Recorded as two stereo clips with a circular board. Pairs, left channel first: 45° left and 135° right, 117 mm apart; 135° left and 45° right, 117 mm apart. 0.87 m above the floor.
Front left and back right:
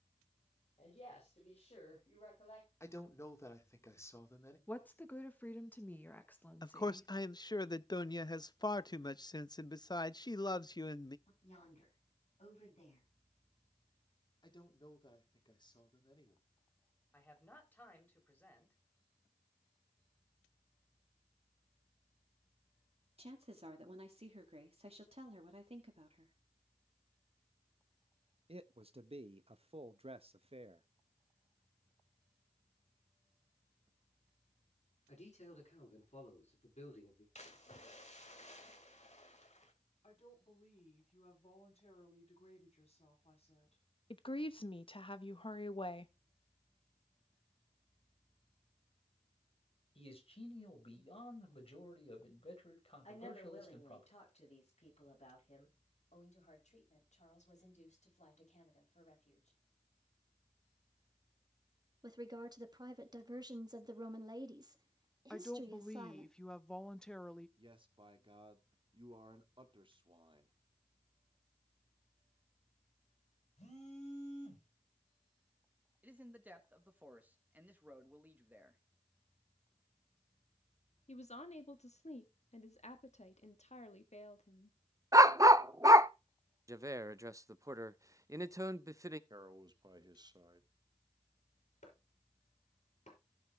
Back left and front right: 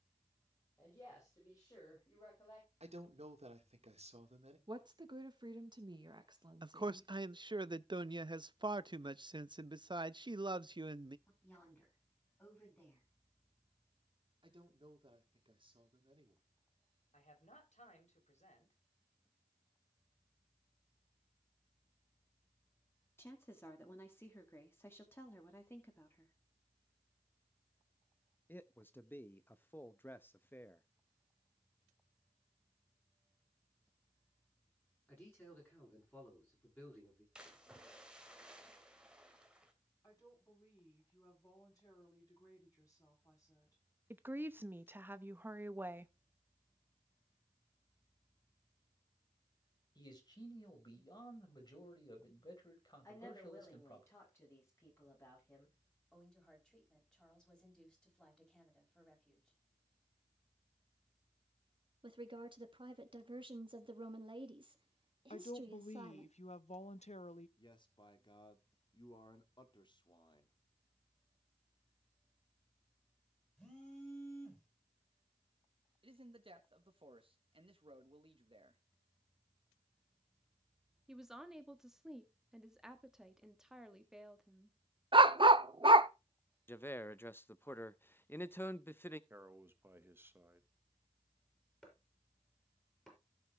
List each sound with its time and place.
0.8 s a woman speaking: 70° left, 5 m; by 2.7 s 80° left, 6 m
2.8 s a man speaking: 20° right, 2 m
4.7 s a woman speaking: 25° right, 1.0 m
6.6 s a man speaking: 5° right, 0.5 m
11.3 s a woman speaking: 60° left, 9.5 m
14.4 s a man speaking: straight ahead, 2 m
17.1 s a man speaking: 120° left, 3.5 m
23.2 s a woman speaking: 155° right, 2.0 m
28.5 s a man speaking: 155° right, 0.5 m
35.1 s a man speaking: 65° left, 8 m
37.4 s a splash: 35° left, 1.9 m
40.0 s a woman speaking: 75° left, 7 m
44.1 s a woman speaking: 25° left, 0.9 m
50.0 s a man speaking: 80° left, 4 m
53.0 s a woman speaking: 70° left, 7.5 m
56.1 s a woman speaking: 50° left, 5 m
62.0 s a woman speaking: 85° right, 1.8 m
65.3 s a woman speaking: 130° left, 0.7 m
67.6 s a man speaking: 175° right, 1.8 m
73.6 s a phone buzzing: 55° left, 7 m
76.0 s a man speaking: 65° right, 1.4 m
81.1 s a woman speaking: 40° left, 1.2 m
85.1 s a dog barking: 80° right, 0.6 m
86.7 s a man speaking: 170° right, 0.5 m
89.3 s a man speaking: 110° right, 1.2 m
91.8 s chopping: 50° left, 5.5 m